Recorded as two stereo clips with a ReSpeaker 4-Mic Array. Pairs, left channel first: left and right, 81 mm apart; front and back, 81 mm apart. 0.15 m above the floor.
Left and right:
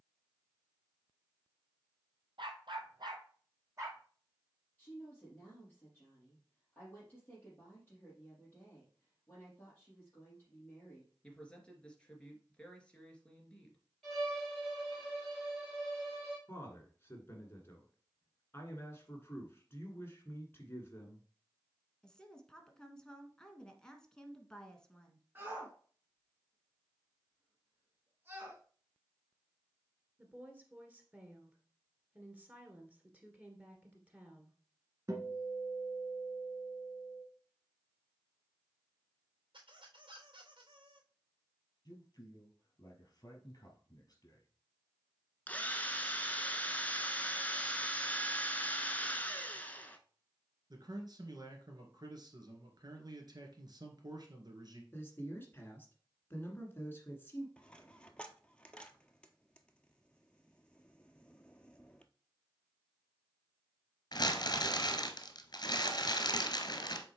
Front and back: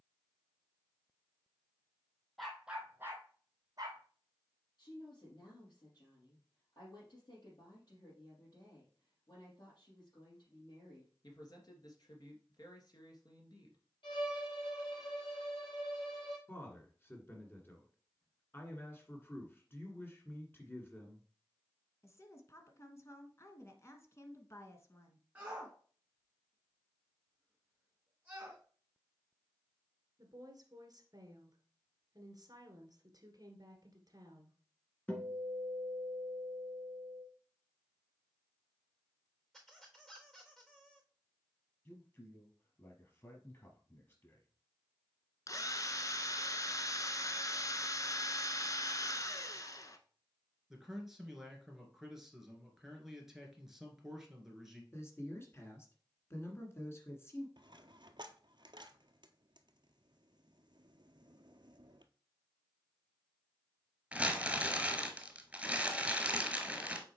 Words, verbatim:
"She knows it now," said Johnny. "I went to say good-bye to her the other day, when I thought she was going to be married." He presented this tribute very seriously indeed. "Father," said Benedetto, "I am asked for proofs. Do you wish me to give them?" "As soon as Papa comes home, I'm going to ask him to buy us one." The boy's voice failed, and in silence the two came back into town. You'll feel like a fighting cock next day. The current simulacrum of criticism apparently attacking some portion of the regime. But as the years passed, the number of those who had seen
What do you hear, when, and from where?
2.4 s a dog barking: 85° right, 1.2 m; by 4.0 s 145° right, 1.9 m
4.8 s a woman speaking: 20° left, 4 m
11.2 s a man speaking: 15° left, 2.5 m
14.0 s a violin: 5° left, 4 m
16.5 s a man speaking: 45° left, 2.0 m
22.0 s a woman speaking: 15° left, 1.3 m
25.4 s a shout: 120° right, 1.5 m
30.2 s a woman speaking: 155° right, 1.8 m
35.1 s a guitar: 65° right, 1.7 m
39.5 s a squeak: 85° right, 3.5 m
41.9 s a man speaking: 55° left, 3 m
45.5 s a drill: 25° left, 0.8 m
50.7 s a man speaking: 95° right, 2 m
54.9 s a man speaking: 40° left, 1.8 m
57.6 s a dropped coin: 165° left, 0.7 m
64.1 s crumpling: 105° left, 1.1 m